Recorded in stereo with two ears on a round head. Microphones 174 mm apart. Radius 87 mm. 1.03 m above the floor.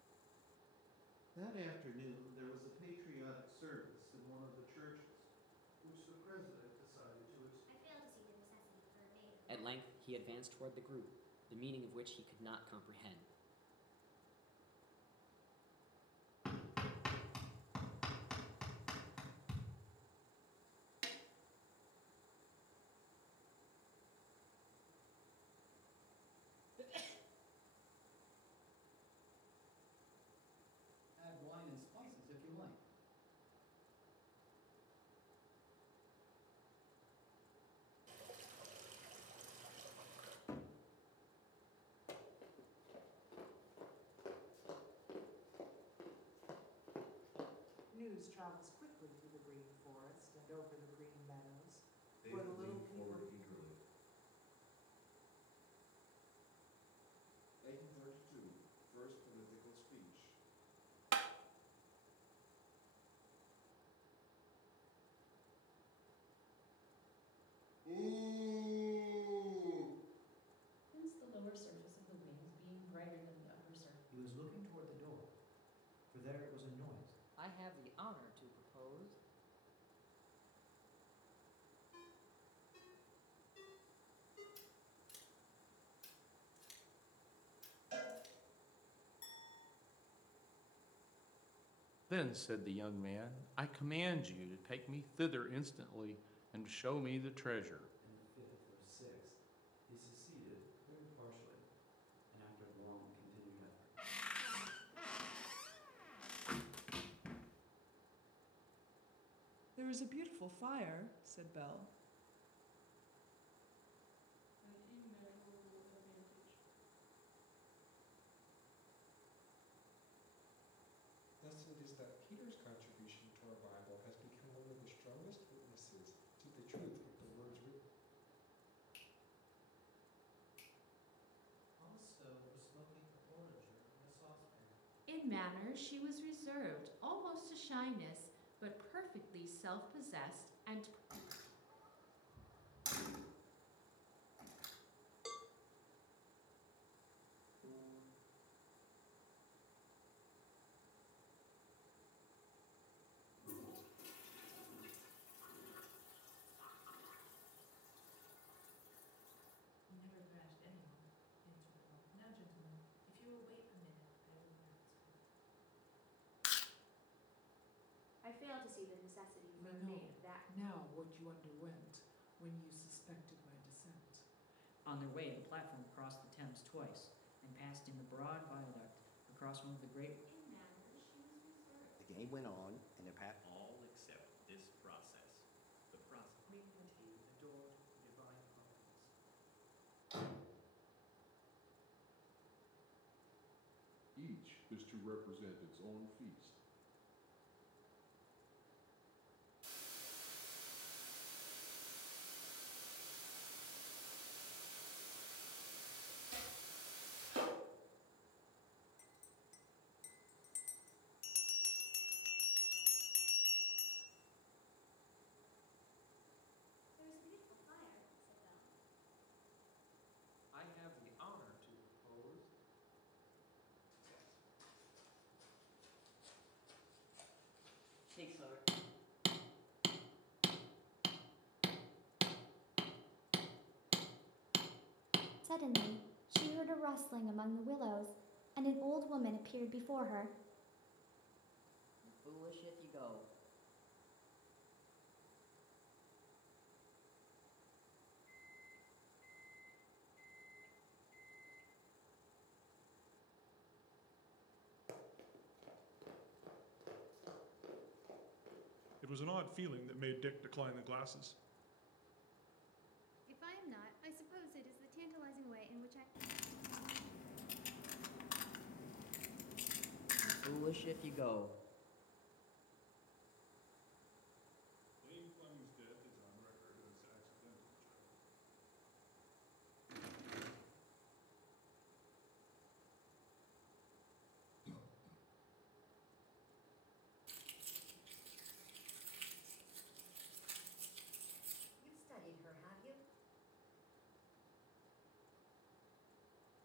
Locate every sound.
1.4 s a man speaking: 20° right (ahead or behind), 0.8 m; by 7.6 s 75° right (ahead or behind), 4 m
7.7 s a woman speaking: 70° right (ahead or behind), 4.5 m
9.5 s a man speaking: 25° right (ahead or behind), 0.7 m
16.4 s hammering: 5° left (ahead or behind), 4 m
21.0 s a snare drum: 55° right (ahead or behind), 1.5 m
26.8 s a sneeze: 35° right (ahead or behind), 1.2 m
31.2 s a man speaking: 45° right (ahead or behind), 2 m
38.1 s dripping: 40° right (ahead or behind), 1.1 m
40.5 s a cupboard door: 15° left (ahead or behind), 0.7 m
42.1 s running footsteps: 35° left (ahead or behind), 5 m; by 47.8 s centre (ahead or behind), 2.5 m
47.9 s a woman speaking: centre (ahead or behind), 3.5 m
52.2 s a man speaking: 60° left (ahead or behind), 6 m
57.6 s a man speaking: 80° left, 1.6 m
61.1 s tapping: 65° right (ahead or behind), 0.7 m
67.8 s a shout: 45° right (ahead or behind), 2.5 m
70.9 s a woman speaking: 50° left (ahead or behind), 5.5 m
74.1 s a man speaking: 45° right (ahead or behind), 3 m
77.4 s a man speaking: 25° right (ahead or behind), 1.0 m
81.9 s a ringtone: 40° left (ahead or behind), 3 m
84.5 s scissors: 5° right (ahead or behind), 4.5 m
87.9 s a cowbell: 45° right (ahead or behind), 6 m
89.2 s a clink: 30° left (ahead or behind), 2.5 m
92.1 s a man speaking: 5° right (ahead or behind), 0.5 m
98.0 s a man speaking: 85° right, 6 m
104.0 s a cupboard door: 5° left (ahead or behind), 0.5 m
109.8 s a woman speaking: 35° right (ahead or behind), 0.6 m
114.6 s a woman speaking: 55° left (ahead or behind), 2 m
121.4 s a man speaking: 50° left (ahead or behind), 3.5 m
126.7 s a finger snap: 55° left (ahead or behind), 3 m
131.8 s a man speaking: 40° right (ahead or behind), 6 m
135.1 s a woman speaking: 60° right (ahead or behind), 1.3 m
141.1 s a door slam: 20° right (ahead or behind), 3.5 m
145.2 s a cowbell: centre (ahead or behind), 0.8 m
147.6 s a piano: 85° right, 2 m
153.4 s a toilet flushing: 55° left (ahead or behind), 5 m
159.9 s a woman speaking: 65° left (ahead or behind), 4.5 m
166.4 s chewing: 65° left (ahead or behind), 0.6 m
168.2 s a woman speaking: 15° right (ahead or behind), 3 m
169.6 s a woman speaking: 10° left (ahead or behind), 1.7 m
174.8 s a man speaking: 50° left (ahead or behind), 1.6 m
180.3 s a woman speaking: 70° right (ahead or behind), 6 m
182.0 s a man speaking: 15° left (ahead or behind), 0.7 m
183.4 s a man speaking: 50° left (ahead or behind), 1.4 m
186.4 s a man speaking: 70° right (ahead or behind), 1.9 m
190.1 s a door slam: 30° right (ahead or behind), 6 m
194.2 s a man speaking: 30° right (ahead or behind), 0.9 m
199.6 s a hiss: 30° right (ahead or behind), 3 m
206.3 s chopping: 65° right (ahead or behind), 6.5 m
209.0 s a clink: 40° left (ahead or behind), 1.2 m
211.2 s a bell: 70° left (ahead or behind), 1.4 m
217.0 s a woman speaking: 65° left (ahead or behind), 5 m
220.5 s a man speaking: 85° left, 2.5 m
223.9 s footsteps: 50° left (ahead or behind), 3 m; by 228.6 s 10° right (ahead or behind), 1.8 m
228.7 s hammering: 30° right (ahead or behind), 0.7 m
235.4 s a woman speaking: 20° right (ahead or behind), 0.8 m
242.0 s a man speaking: 25° right (ahead or behind), 1.3 m
248.3 s a microwave: 65° left (ahead or behind), 4.5 m
254.9 s running footsteps: 50° right (ahead or behind), 1.5 m; by 258.9 s 55° right (ahead or behind), 4 m
259.0 s a man speaking: 65° right (ahead or behind), 0.6 m
263.3 s a woman speaking: 50° right (ahead or behind), 0.8 m
266.1 s cutlery clinking: 40° left (ahead or behind), 0.6 m
270.2 s a man speaking: 40° left (ahead or behind), 0.6 m
275.0 s a man speaking: 50° right (ahead or behind), 2 m
279.9 s a rattle: 55° right (ahead or behind), 0.7 m
284.6 s a cough: 30° left (ahead or behind), 3 m
287.3 s keys jangling: 30° right (ahead or behind), 1.2 m
291.8 s a woman speaking: centre (ahead or behind), 4.5 m